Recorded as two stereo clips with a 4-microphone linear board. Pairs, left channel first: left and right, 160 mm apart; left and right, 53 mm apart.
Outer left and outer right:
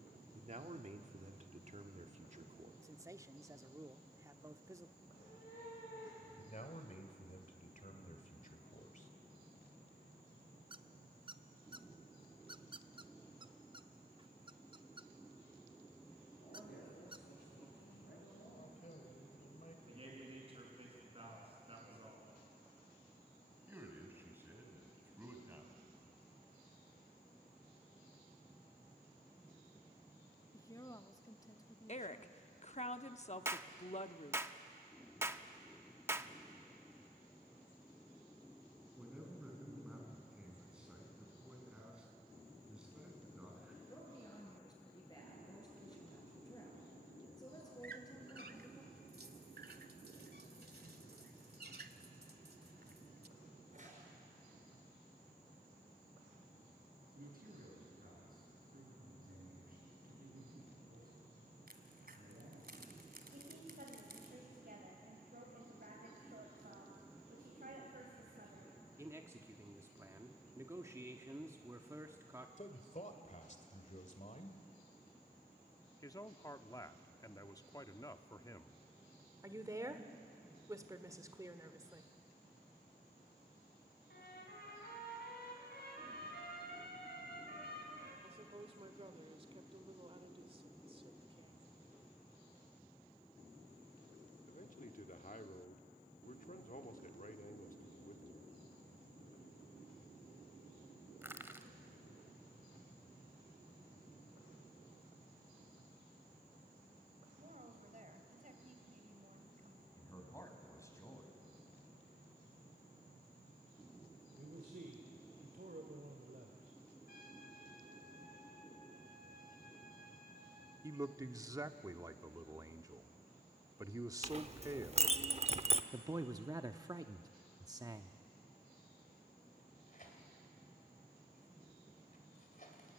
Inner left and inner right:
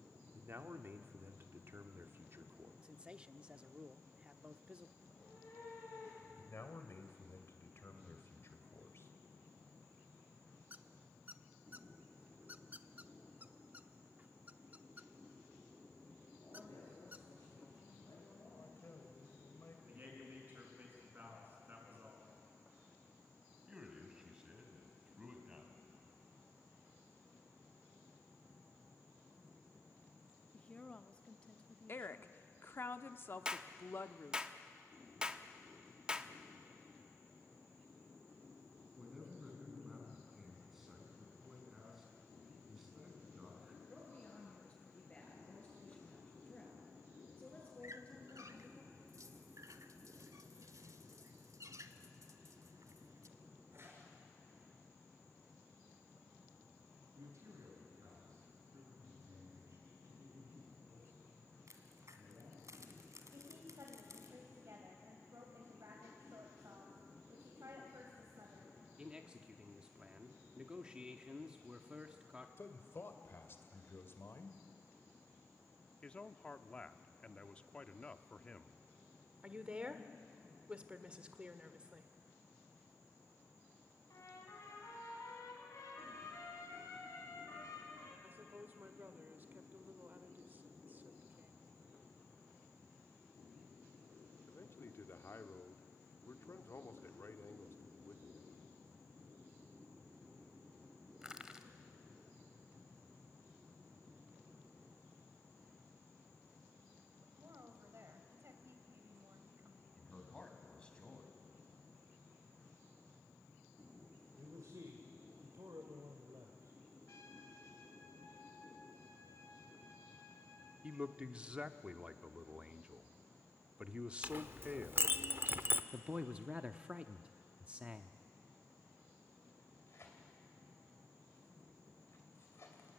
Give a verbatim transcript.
Now remain for them to determine their future course. Sensations, as a rule, have both physical... Now remain for them to determine their future course. Maybe you need to replace the balance, that was all. Here it is, she said, and threw it down. The hero was content with you. Eric crowned himself with blood root. Whenever a new mountain came in sight, the boy asked, "Is that the doctor?" Don't be on here, it's pretty bad. There's tuition out to drown. So let's wait until then. In executing this plan, negotiations were first cut. Sudden thought passed through Joe's mind. His own heart laughed, and that was quite enough for him. "Are you there?" whispered Missus Clear nervously. "I suppose my brother is kept a little at a distance," said the king. Eventually to the high road, where it runs almost at right angles to the woodland. Her heart was joy. You will see, he tore it on the left. He looked exactly like the little angel, but he was so pale. The boy was rather frightened and sang.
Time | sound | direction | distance
0.3 | a man speaking | 45° right (ahead or behind) | 1.3 m
2.8 | a man speaking | 20° right (ahead or behind) | 0.8 m
5.0 | a cat meowing | 50° left (ahead or behind) | 8 m
6.4 | a man speaking | 50° left (ahead or behind) | 1.9 m
10.7 | a squeak | 30° right (ahead or behind) | 0.6 m
16.4 | a man speaking | 80° left | 9.5 m
18.5 | a man speaking | 50° left (ahead or behind) | 2.5 m
19.9 | a man speaking | 35° right (ahead or behind) | 5.5 m
23.7 | a man speaking | 15° right (ahead or behind) | 3.5 m
30.5 | a woman speaking | 20° left (ahead or behind) | 0.9 m
31.9 | a woman speaking | 40° left (ahead or behind) | 0.8 m
33.5 | a clap | 15° right (ahead or behind) | 0.8 m
39.0 | a man speaking | 5° right (ahead or behind) | 5 m
43.9 | a woman speaking | 25° left (ahead or behind) | 7.5 m
47.8 | a squeak | 70° right (ahead or behind) | 1.0 m
53.6 | a crack | 50° right (ahead or behind) | 6 m
57.1 | a man speaking | 60° right (ahead or behind) | 9 m
61.7 | a crack | 65° right (ahead or behind) | 1.9 m
63.3 | a woman speaking | 65° right (ahead or behind) | 3 m
69.0 | a man speaking | 15° right (ahead or behind) | 1.1 m
72.6 | a man speaking | 45° left (ahead or behind) | 2 m
76.0 | a man speaking | 20° left (ahead or behind) | 0.7 m
79.4 | a woman speaking | 20° right (ahead or behind) | 1.4 m
84.1 | a trumpet | 70° left (ahead or behind) | 4.5 m
88.2 | a woman speaking | 35° right (ahead or behind) | 1.4 m
94.5 | a man speaking | 50° left (ahead or behind) | 1.1 m
101.2 | crushing | 15° right (ahead or behind) | 1.1 m
107.4 | a woman speaking | 50° right (ahead or behind) | 2.5 m
109.9 | a man speaking | 20° left (ahead or behind) | 3 m
114.3 | a man speaking | 70° right (ahead or behind) | 1.7 m
117.1 | a trumpet | 60° left (ahead or behind) | 3 m
120.8 | a man speaking | 20° right (ahead or behind) | 0.9 m
124.2 | a clink | 40° right (ahead or behind) | 0.7 m
125.9 | a man speaking | 20° right (ahead or behind) | 0.6 m
129.6 | tearing paper | 50° left (ahead or behind) | 3.5 m